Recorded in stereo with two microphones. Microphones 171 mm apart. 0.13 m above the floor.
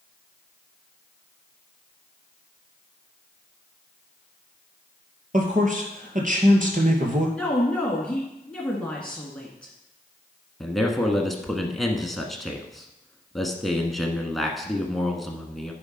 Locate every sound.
5.3 s a man speaking: 50° right (ahead or behind), 2 m
7.4 s a woman speaking: 5° left (ahead or behind), 1.9 m
10.6 s a man speaking: centre (ahead or behind), 1.2 m